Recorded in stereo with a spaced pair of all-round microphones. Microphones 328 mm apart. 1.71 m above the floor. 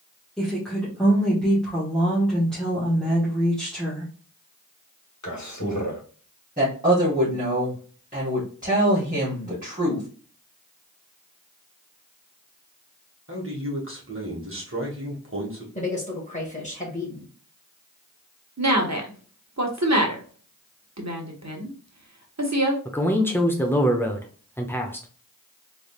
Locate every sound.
0.4 s a woman speaking: 5° left (ahead or behind), 1.6 m
5.2 s a man speaking: 55° left (ahead or behind), 1.5 m
6.6 s a woman speaking: 25° right (ahead or behind), 2 m
13.3 s a man speaking: 40° right (ahead or behind), 1.6 m
15.8 s a woman speaking: 20° left (ahead or behind), 1.5 m
18.6 s a woman speaking: 55° right (ahead or behind), 1.1 m
22.9 s a man speaking: 5° left (ahead or behind), 0.6 m